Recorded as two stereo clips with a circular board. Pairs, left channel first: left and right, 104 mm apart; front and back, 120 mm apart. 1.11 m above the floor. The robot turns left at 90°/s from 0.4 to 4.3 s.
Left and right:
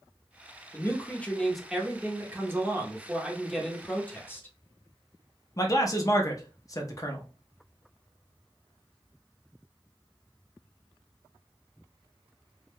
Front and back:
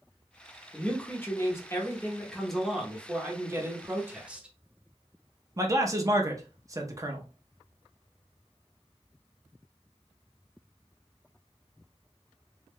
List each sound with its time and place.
0.7 s a man speaking: 75° left, 0.7 m; by 4.5 s 115° left, 0.7 m
5.6 s a man speaking: 130° left, 0.6 m